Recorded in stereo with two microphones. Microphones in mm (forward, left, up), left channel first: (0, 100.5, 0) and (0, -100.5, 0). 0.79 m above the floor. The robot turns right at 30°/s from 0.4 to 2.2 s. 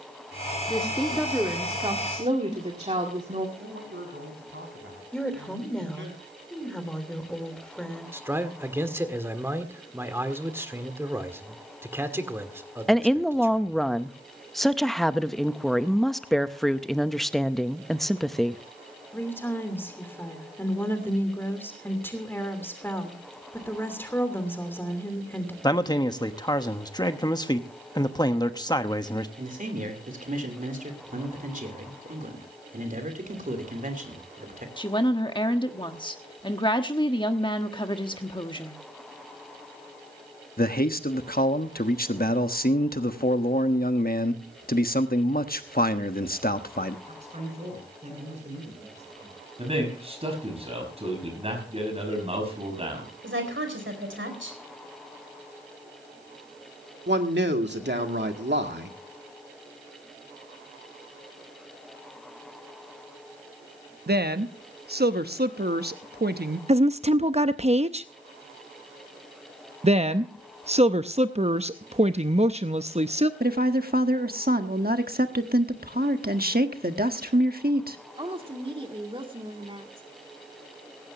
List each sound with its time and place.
0.7 s a woman speaking: 170° left, 2.0 m; by 3.5 s 145° right, 2.0 m
3.6 s a man speaking: 70° right (ahead or behind), 6 m
5.1 s a woman speaking: 5° left (ahead or behind), 3 m
8.1 s a man speaking: 10° right (ahead or behind), 1.7 m
12.9 s a woman speaking: centre (ahead or behind), 0.7 m
19.1 s a woman speaking: 10° left (ahead or behind), 3 m
25.6 s a man speaking: 20° left (ahead or behind), 1.1 m
29.4 s a man speaking: 40° right (ahead or behind), 3 m
34.8 s a woman speaking: 25° left (ahead or behind), 1.3 m
40.6 s a man speaking: 50° left (ahead or behind), 1.2 m
47.1 s a man speaking: 35° right (ahead or behind), 7.5 m
49.6 s a man speaking: 30° right (ahead or behind), 5.5 m
53.2 s a woman speaking: 80° right, 4.5 m
57.1 s a man speaking: 60° right (ahead or behind), 2 m
64.1 s a woman speaking: 55° right (ahead or behind), 0.9 m
66.7 s a woman speaking: 35° right (ahead or behind), 0.5 m
69.8 s a woman speaking: 35° right (ahead or behind), 0.6 m
73.4 s a woman speaking: 50° right (ahead or behind), 1.3 m
78.2 s a woman speaking: 25° right (ahead or behind), 2.5 m